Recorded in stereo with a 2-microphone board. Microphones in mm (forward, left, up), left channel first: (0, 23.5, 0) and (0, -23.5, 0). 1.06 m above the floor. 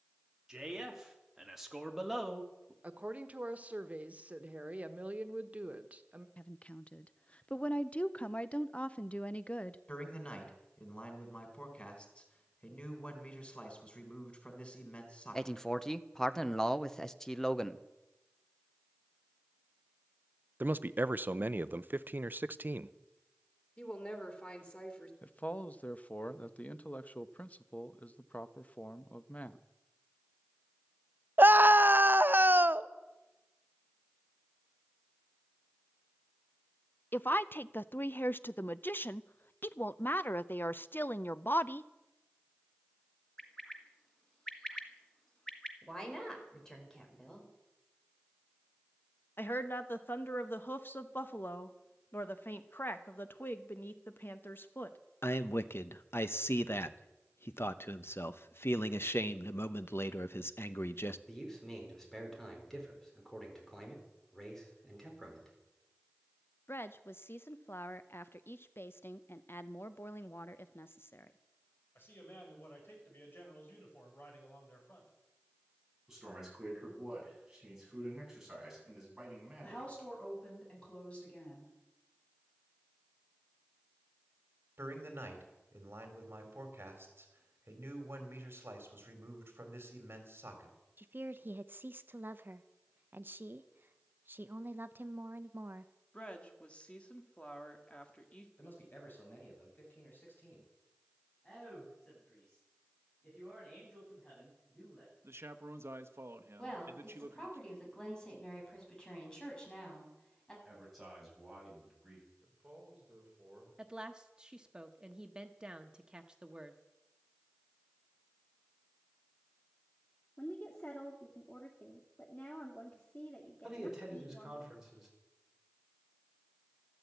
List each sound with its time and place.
0.5 s a man speaking: 10° right (ahead or behind), 3 m; by 2.7 s 5° left (ahead or behind), 1.7 m
2.8 s a woman speaking: 35° right (ahead or behind), 1.2 m
6.4 s a woman speaking: 25° left (ahead or behind), 0.6 m
9.9 s a man speaking: 25° left (ahead or behind), 3.5 m
15.3 s a man speaking: 10° left (ahead or behind), 0.7 m
20.6 s a man speaking: 45° right (ahead or behind), 0.5 m
23.8 s a woman speaking: 30° left (ahead or behind), 3 m
25.2 s a man speaking: 30° left (ahead or behind), 0.8 m
31.4 s a scream: 50° right (ahead or behind), 0.5 m
37.1 s a woman speaking: 50° left (ahead or behind), 0.5 m
43.4 s a bird: 20° left (ahead or behind), 1.5 m
45.8 s a woman speaking: 15° left (ahead or behind), 4.5 m
49.4 s a woman speaking: 55° left (ahead or behind), 0.9 m
55.2 s a man speaking: 65° left (ahead or behind), 0.8 m
61.3 s a man speaking: 10° left (ahead or behind), 4.5 m
66.7 s a woman speaking: 60° left (ahead or behind), 0.7 m
72.0 s a man speaking: 55° left (ahead or behind), 6 m
76.1 s a man speaking: 10° right (ahead or behind), 9 m
79.6 s a woman speaking: 30° left (ahead or behind), 8 m
84.8 s a man speaking: 55° right (ahead or behind), 3.5 m
91.0 s a woman speaking: 50° right (ahead or behind), 0.9 m
96.1 s a woman speaking: 30° left (ahead or behind), 2 m
98.6 s a man speaking: 50° left (ahead or behind), 5.5 m
101.4 s a man speaking: 20° left (ahead or behind), 9.5 m
105.2 s a man speaking: 70° right (ahead or behind), 1.1 m
106.6 s a woman speaking: 20° left (ahead or behind), 6.5 m
110.7 s a man speaking: centre (ahead or behind), 9.5 m
112.4 s a man speaking: 25° right (ahead or behind), 4.5 m
113.8 s a woman speaking: 20° right (ahead or behind), 1.0 m
120.4 s a woman speaking: 30° left (ahead or behind), 2.5 m
123.6 s a man speaking: 10° right (ahead or behind), 4.5 m